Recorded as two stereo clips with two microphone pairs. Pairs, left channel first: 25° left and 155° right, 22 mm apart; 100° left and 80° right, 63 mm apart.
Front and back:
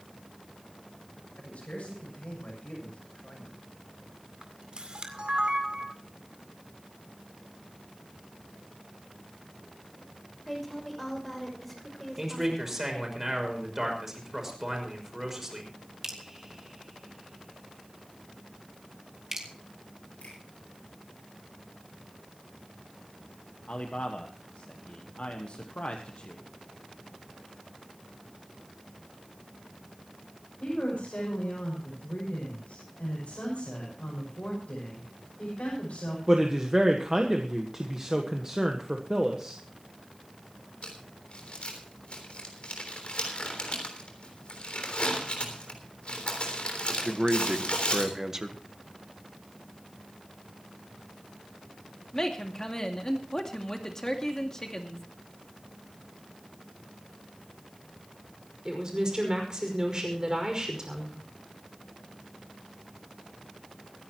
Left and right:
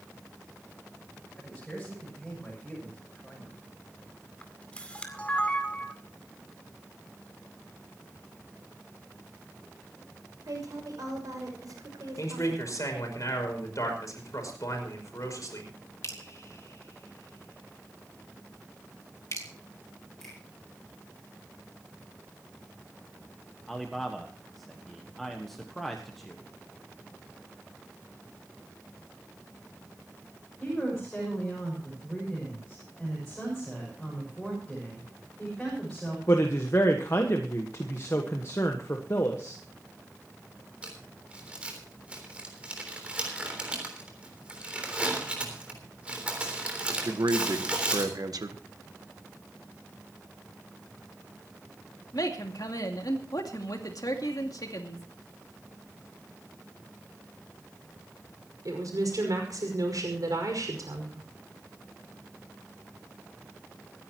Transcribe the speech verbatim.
I could scarcely contain my feelings of triumph. Pray tell me all about it as quickly as Ainge Rapier sang like an arrow in the dark as he thrust blindly and ferociously. Ali Baba, said he, I am surprised at you. He rode steadily on for three days, and at sunset on the fourth day, he found himself... But it is very kind of you to be so concerned for Phyllis. The grave digger, Graham answered. Make him come in and put him with the turkeys and chickens. It was Mister Max's notion that I should tell him.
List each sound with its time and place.
1.4 s a man speaking: 25° left, 7 m
4.4 s a camera shutter: 170° left, 2 m
10.4 s a woman speaking: 60° right, 6 m
12.2 s a man speaking: 135° left, 5.5 m
16.0 s dripping: 135° left, 2.5 m
20.2 s a finger snap: 15° left, 10 m
23.7 s a man speaking: 15° left, 1.4 m
30.6 s a woman speaking: 20° left, 6.5 m
36.3 s a woman speaking: 145° left, 1.4 m
40.8 s crumpling: 5° right, 3.5 m
47.0 s a man speaking: 90° right, 1.4 m
52.1 s a woman speaking: 90° left, 2.5 m
58.6 s a woman speaking: 100° right, 5.5 m